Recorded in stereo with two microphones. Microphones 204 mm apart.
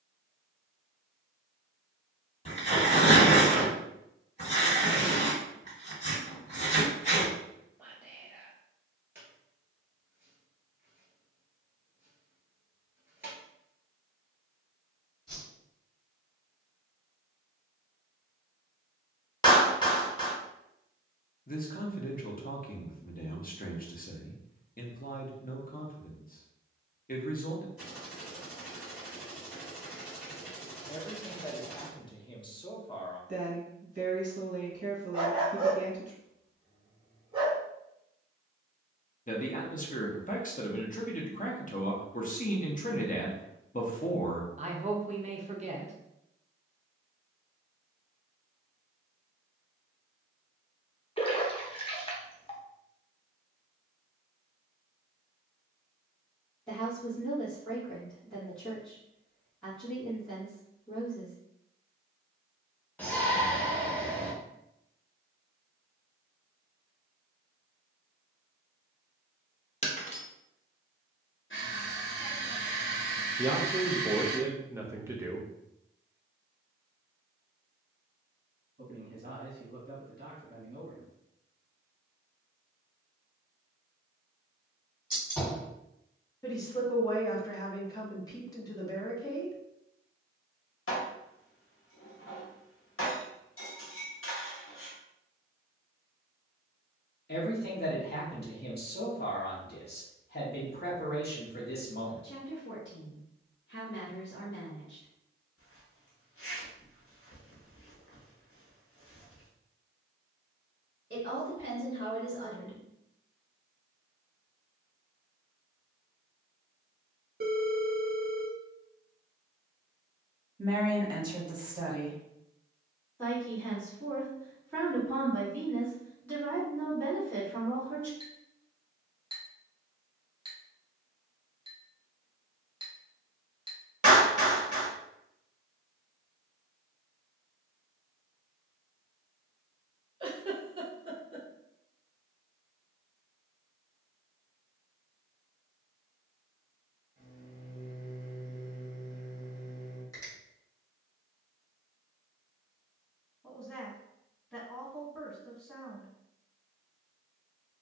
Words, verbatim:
Manera. This confidential talking with Madame, strange to say, implied no confidence. It resulted. Everything that has happened to him so far. Then, very slowly and carefully, he began to. Tr- that the atmospheric effects that have been attributed to Krakatoa were seen in Trinidad before. I hope we may forget. The house was no less fragrant than the church. After the incense, roses. Piazza was bored. He had nothing to do. Opening his eyes, he looked up at the doctor bending over him. Could he slip away after having come and peeped into the barricade? Everything that had happened to him so far on Dis had been preparation for this moment. Chapter fourteen. How Matters Are Managed. It all depends on how it is uttered. Marion entered the study. Psyche henceforth, frowned upon by Venus, derived no benefit from all her ch- What was that? That awful burst of sound.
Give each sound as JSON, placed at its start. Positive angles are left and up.
{"t": 2.5, "sound": "tearing paper", "side_deg": 35, "distance_m": 1.3}
{"t": 7.8, "sound": "whispering", "side_deg": -10, "distance_m": 0.8}
{"t": 9.2, "sound": "a squeak", "side_deg": -10, "distance_m": 1.0}
{"t": 15.3, "sound": "a whoosh", "side_deg": 0, "distance_m": 1.5}
{"t": 19.4, "sound": "a clap", "side_deg": 20, "distance_m": 0.7}
{"t": 21.5, "sound": "a man speaking", "side_deg": 40, "distance_m": 0.6}
{"t": 27.8, "sound": "typing on a keyboard", "side_deg": 0, "distance_m": 1.6}
{"t": 30.9, "sound": "a man speaking", "side_deg": 20, "distance_m": 0.6}
{"t": 33.3, "sound": "a woman speaking", "side_deg": -35, "distance_m": 1.0}
{"t": 35.1, "sound": "a dog barking", "side_deg": -25, "distance_m": 1.1}
{"t": 39.3, "sound": "a man speaking", "side_deg": 35, "distance_m": 0.6}
{"t": 44.6, "sound": "a man speaking", "side_deg": -30, "distance_m": 0.6}
{"t": 51.2, "sound": "a splash", "side_deg": 25, "distance_m": 0.5}
{"t": 56.7, "sound": "a woman speaking", "side_deg": 5, "distance_m": 1.1}
{"t": 63.0, "sound": "a shout", "side_deg": 10, "distance_m": 0.8}
{"t": 69.8, "sound": "breaking glass", "side_deg": 30, "distance_m": 0.5}
{"t": 71.5, "sound": "crushing", "side_deg": 65, "distance_m": 0.9}
{"t": 73.4, "sound": "a man speaking", "side_deg": -10, "distance_m": 0.5}
{"t": 78.8, "sound": "a man speaking", "side_deg": -45, "distance_m": 1.5}
{"t": 85.1, "sound": "a gunshot", "side_deg": 5, "distance_m": 1.7}
{"t": 86.4, "sound": "a woman speaking", "side_deg": 15, "distance_m": 0.7}
{"t": 90.9, "sound": "dishes clattering", "side_deg": 75, "distance_m": 0.6}
{"t": 97.3, "sound": "a man speaking", "side_deg": 50, "distance_m": 0.8}
{"t": 102.2, "sound": "a woman speaking", "side_deg": 60, "distance_m": 0.7}
{"t": 105.6, "sound": "a zipper", "side_deg": 85, "distance_m": 0.6}
{"t": 111.1, "sound": "a woman speaking", "side_deg": -50, "distance_m": 1.2}
{"t": 117.4, "sound": "a phone ringing", "side_deg": -45, "distance_m": 0.6}
{"t": 120.6, "sound": "a woman speaking", "side_deg": -20, "distance_m": 0.7}
{"t": 123.2, "sound": "a woman speaking", "side_deg": 10, "distance_m": 1.4}
{"t": 128.2, "sound": "a clink", "side_deg": -20, "distance_m": 0.6}
{"t": 134.0, "sound": "a clap", "side_deg": -35, "distance_m": 1.3}
{"t": 140.2, "sound": "a giggle", "side_deg": -25, "distance_m": 0.6}
{"t": 147.2, "sound": "a microwave", "side_deg": -45, "distance_m": 1.2}
{"t": 150.1, "sound": "a finger snap", "side_deg": 15, "distance_m": 1.3}
{"t": 153.4, "sound": "a woman speaking", "side_deg": 5, "distance_m": 1.0}